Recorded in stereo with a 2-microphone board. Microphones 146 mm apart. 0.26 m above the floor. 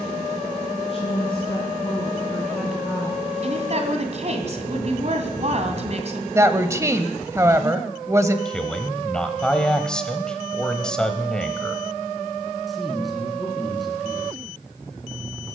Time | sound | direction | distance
0.9 | a woman speaking | 40° left (ahead or behind) | 3 m
3.4 | a woman speaking | 50° right (ahead or behind) | 2.5 m
6.3 | a woman speaking | 20° right (ahead or behind) | 0.9 m
8.4 | a man speaking | 5° left (ahead or behind) | 1.3 m
12.7 | a man speaking | centre (ahead or behind) | 3.5 m